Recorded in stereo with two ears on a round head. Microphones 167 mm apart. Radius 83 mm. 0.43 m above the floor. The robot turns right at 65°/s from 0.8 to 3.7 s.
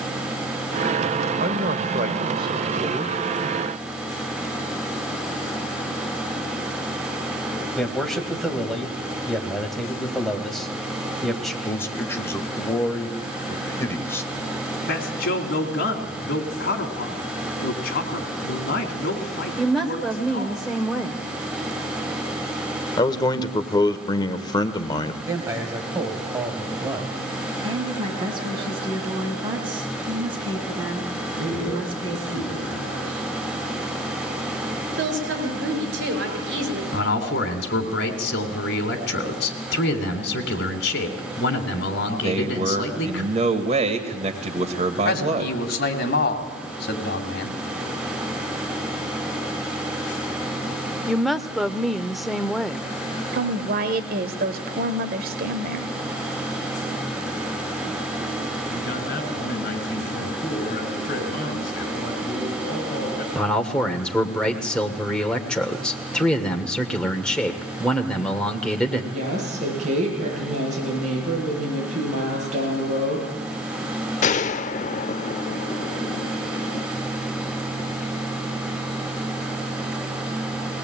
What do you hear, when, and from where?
1.4 s a man speaking: 105° right, 2 m; by 3.2 s 10° left, 2 m
7.8 s a man speaking: centre (ahead or behind), 2.5 m
11.7 s a man speaking: 15° left (ahead or behind), 1.9 m
14.9 s a man speaking: 50° left (ahead or behind), 3.5 m
19.6 s a woman speaking: centre (ahead or behind), 1.6 m
23.0 s a man speaking: 20° left (ahead or behind), 1.3 m
25.2 s a man speaking: 15° right (ahead or behind), 2 m
27.6 s a woman speaking: 25° right (ahead or behind), 4.5 m
31.4 s a man speaking: 60° right (ahead or behind), 9 m
35.0 s a woman speaking: 65° right (ahead or behind), 6 m
36.9 s a man speaking: 60° left (ahead or behind), 3 m
42.2 s a man speaking: 35° right (ahead or behind), 1.7 m
45.0 s a man speaking: 55° left (ahead or behind), 3 m
51.1 s a woman speaking: centre (ahead or behind), 0.9 m
53.3 s a woman speaking: 50° right (ahead or behind), 1.5 m
58.7 s a man speaking: 45° left (ahead or behind), 7 m
63.4 s a man speaking: 5° left (ahead or behind), 1.5 m
69.1 s a woman speaking: 40° right (ahead or behind), 10 m
74.2 s a gunshot: 40° left (ahead or behind), 0.7 m